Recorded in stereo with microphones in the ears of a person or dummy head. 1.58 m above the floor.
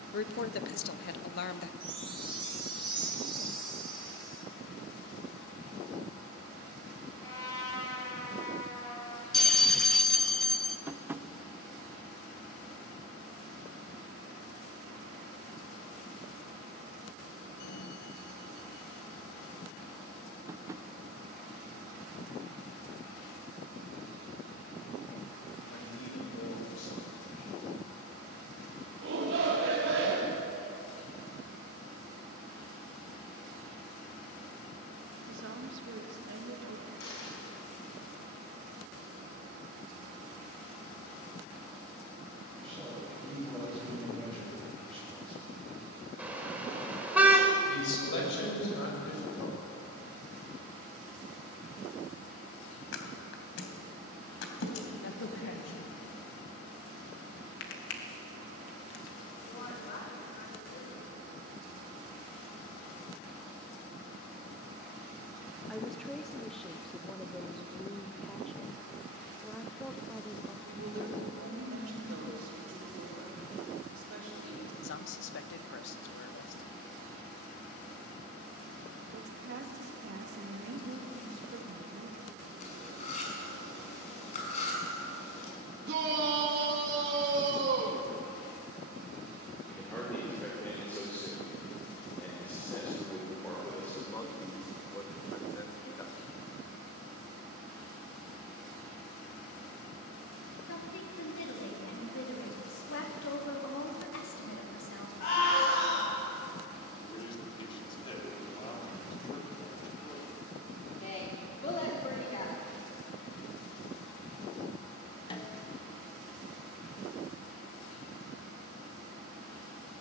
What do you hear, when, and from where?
0.1 s a woman speaking: 60° left (ahead or behind), 0.9 m
1.8 s a chime: 30° right (ahead or behind), 7 m
7.2 s a trumpet: 20° left (ahead or behind), 7 m
9.3 s a bell: centre (ahead or behind), 0.8 m
10.9 s tapping: 5° right (ahead or behind), 0.6 m
17.6 s a sliding door: 60° left (ahead or behind), 1.2 m
20.5 s tapping: 15° right (ahead or behind), 0.6 m
25.6 s a man speaking: 80° left, 7.5 m
29.0 s a shout: 80° right, 2.5 m
35.3 s a woman speaking: 75° right (ahead or behind), 2.5 m
37.0 s a dropped coin: 80° left, 7.5 m
42.5 s a man speaking: centre (ahead or behind), 8 m
46.2 s a car horn: 10° right (ahead or behind), 3.5 m
47.6 s a man speaking: 75° left (ahead or behind), 8 m
52.9 s a thud: 65° left (ahead or behind), 3 m
55.0 s a crack: 70° left (ahead or behind), 2.5 m
59.5 s a woman speaking: 55° left (ahead or behind), 7 m
65.7 s a woman speaking: 5° left (ahead or behind), 0.8 m
70.7 s a woman speaking: 85° right, 5.5 m
74.8 s a man speaking: 75° left (ahead or behind), 1.3 m
79.1 s a woman speaking: 60° right (ahead or behind), 2.5 m
82.6 s cutlery clinking: 40° left (ahead or behind), 7.5 m
85.8 s a shout: 70° right (ahead or behind), 3.5 m
89.7 s a man speaking: 5° left (ahead or behind), 4.5 m
94.0 s a man speaking: 20° left (ahead or behind), 2.5 m
100.7 s a woman speaking: 75° left (ahead or behind), 4 m
105.2 s a scream: 60° left (ahead or behind), 9.5 m
107.0 s a man speaking: 30° left (ahead or behind), 4 m
111.0 s a woman speaking: 40° left (ahead or behind), 4.5 m
115.3 s a snare drum: 30° left (ahead or behind), 1.6 m